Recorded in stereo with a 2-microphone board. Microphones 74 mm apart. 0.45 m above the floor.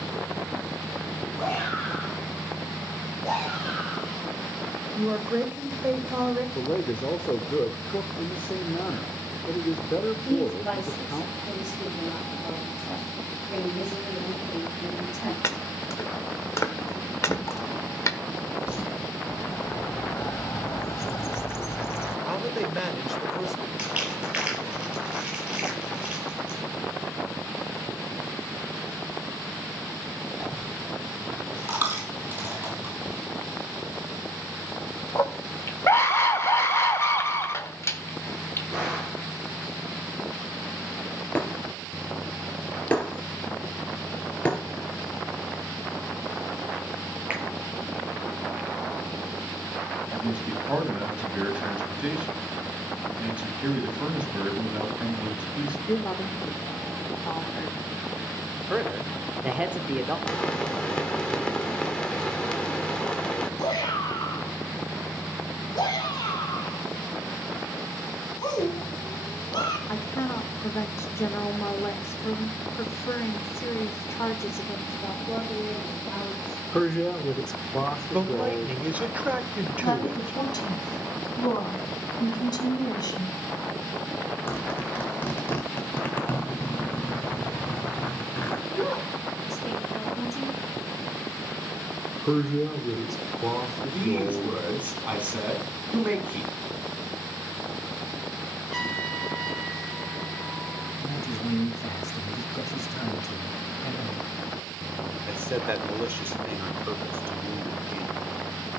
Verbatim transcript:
You are breaking faith already. The leg is also good, cooked in the same manner, but it is better boiled as a count. How did they manage the brisket? Must be hard enough to bear transportation and to carry the furnace burden without crumbling to pieces. Your mother, the father, further, the heads of the adults. I cannot prevent General Marlex from preferring serious charges against us. Persia, with its classic The lightning is attracted to Monday the fourteenth. Laura, in continuation. Look, Mister Cavalcanti. Persia, with its classic These gold. words, I said, you may keep. Matt is waning fast, and it is precious time to you. I know. I said that malicious thing on purpose to wound him again.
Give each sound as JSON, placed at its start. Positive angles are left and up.
{"t": 1.4, "sound": "a shout", "side_deg": 10, "distance_m": 6.0}
{"t": 5.0, "sound": "a woman speaking", "side_deg": -30, "distance_m": 2.0}
{"t": 6.5, "sound": "a man speaking", "side_deg": 30, "distance_m": 0.9}
{"t": 10.2, "sound": "a woman speaking", "side_deg": -5, "distance_m": 8.5}
{"t": 15.4, "sound": "chopping", "side_deg": 45, "distance_m": 1.5}
{"t": 17.3, "sound": "a drawer", "side_deg": -15, "distance_m": 8.0}
{"t": 19.3, "sound": "a bird", "side_deg": 40, "distance_m": 0.9}
{"t": 22.2, "sound": "a man speaking", "side_deg": -5, "distance_m": 1.3}
{"t": 23.8, "sound": "crumpling", "side_deg": -15, "distance_m": 6.0}
{"t": 30.4, "sound": "a dropped coin", "side_deg": -30, "distance_m": 4.5}
{"t": 35.1, "sound": "a scream", "side_deg": 40, "distance_m": 1.6}
{"t": 38.7, "sound": "a gunshot", "side_deg": -10, "distance_m": 6.0}
{"t": 41.4, "sound": "breaking glass", "side_deg": 15, "distance_m": 4.0}
{"t": 47.3, "sound": "a finger snap", "side_deg": -20, "distance_m": 9.5}
{"t": 50.1, "sound": "a man speaking", "side_deg": -20, "distance_m": 2.5}
{"t": 55.9, "sound": "a woman speaking", "side_deg": 35, "distance_m": 0.9}
{"t": 58.7, "sound": "a man speaking", "side_deg": -15, "distance_m": 0.9}
{"t": 60.3, "sound": "a pop", "side_deg": 15, "distance_m": 1.6}
{"t": 63.6, "sound": "a shout", "side_deg": 75, "distance_m": 3.5}
{"t": 69.9, "sound": "a woman speaking", "side_deg": 40, "distance_m": 0.9}
{"t": 75.2, "sound": "a woman speaking", "side_deg": 20, "distance_m": 6.5}
{"t": 76.7, "sound": "a man speaking", "side_deg": 10, "distance_m": 0.9}
{"t": 78.1, "sound": "a man speaking", "side_deg": -20, "distance_m": 1.1}
{"t": 79.8, "sound": "a woman speaking", "side_deg": 75, "distance_m": 3.0}
{"t": 84.5, "sound": "a zipper", "side_deg": 35, "distance_m": 1.9}
{"t": 88.7, "sound": "a woman speaking", "side_deg": -5, "distance_m": 6.5}
{"t": 92.2, "sound": "a man speaking", "side_deg": 0, "distance_m": 1.2}
{"t": 93.9, "sound": "a man speaking", "side_deg": -25, "distance_m": 3.5}
{"t": 98.7, "sound": "a trumpet", "side_deg": 0, "distance_m": 6.5}
{"t": 101.0, "sound": "a man speaking", "side_deg": 55, "distance_m": 2.0}
{"t": 105.2, "sound": "a man speaking", "side_deg": -30, "distance_m": 0.9}